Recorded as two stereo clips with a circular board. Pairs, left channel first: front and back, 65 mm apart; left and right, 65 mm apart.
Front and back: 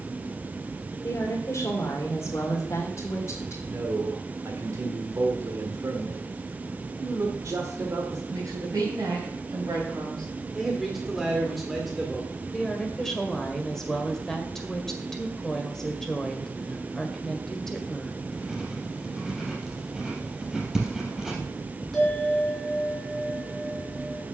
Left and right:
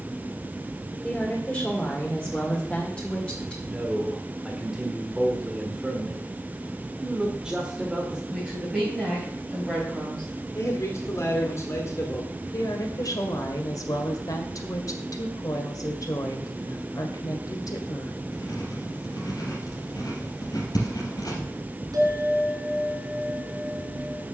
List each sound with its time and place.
1.0 s a woman speaking: 20° left, 2 m
3.7 s a man speaking: 165° right, 1.4 m
8.3 s a woman speaking: 170° right, 3.5 m
10.6 s a man speaking: 90° left, 2.0 m
12.5 s a woman speaking: 80° left, 1.8 m
18.3 s writing: 100° left, 3.5 m
21.9 s a bell: 85° right, 1.9 m